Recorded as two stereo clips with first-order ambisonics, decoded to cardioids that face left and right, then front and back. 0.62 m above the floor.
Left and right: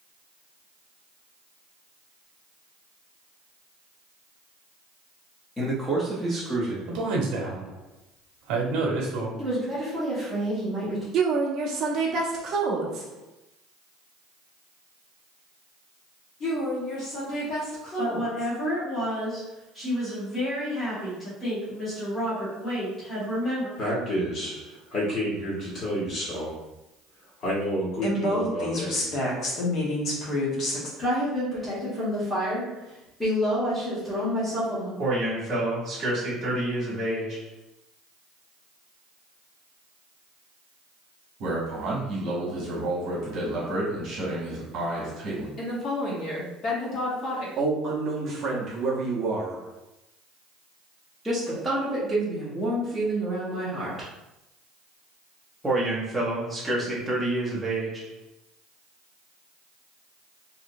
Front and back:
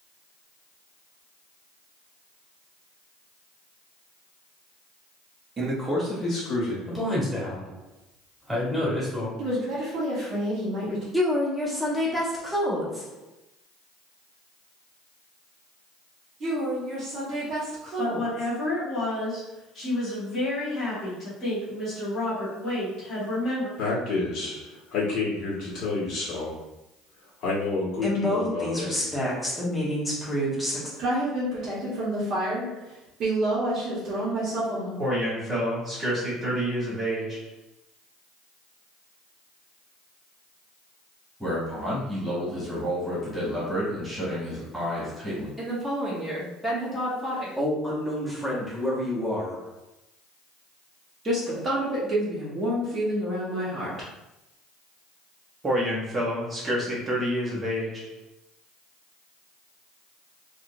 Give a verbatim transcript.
In the course of his scrutiny, He was dreadfully afraid he might return. You're in your Sunday best clothes. You're in your Sunday best But clothes. whatever it was, she was very happy to think Mister Robert Waite had remembered. Fact is, I came here to tell you so. I know a good In deal both about these it. respects, the meetings proved successful. Could I have been protected from the fire? Below, I should have thrown myself on the Poor young fellow, scarcely thirty years of age. Whereupon he leveled his revolver at the dead leopard and shutting his eyes tightly. In the following year, Ben-Hadad fought again. Oh, unknown friend, whoever you are. Just the thought of it gives me a warm feeling around my heart. Poor young fellow, scarcely thirty years of age.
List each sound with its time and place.
5.6 s a man speaking: 160° left, 0.7 m; by 6.8 s 5° right, 0.8 m
6.9 s a man speaking: 95° right, 1.0 m
9.4 s a woman speaking: 170° right, 1.2 m
11.1 s a woman speaking: 90° right, 0.6 m
16.4 s a woman speaking: 125° left, 1.3 m
18.0 s a woman speaking: 20° left, 1.2 m
23.8 s a man speaking: 40° left, 1.3 m
28.0 s a woman speaking: 80° left, 0.8 m
31.0 s a woman speaking: 165° left, 1.0 m
35.0 s a man speaking: 125° right, 1.3 m
41.4 s a man speaking: 95° right, 1.5 m
45.6 s a woman speaking: 95° left, 0.9 m
47.6 s a man speaking: 95° right, 0.6 m
51.2 s a woman speaking: 170° right, 0.9 m
55.6 s a man speaking: 160° right, 0.6 m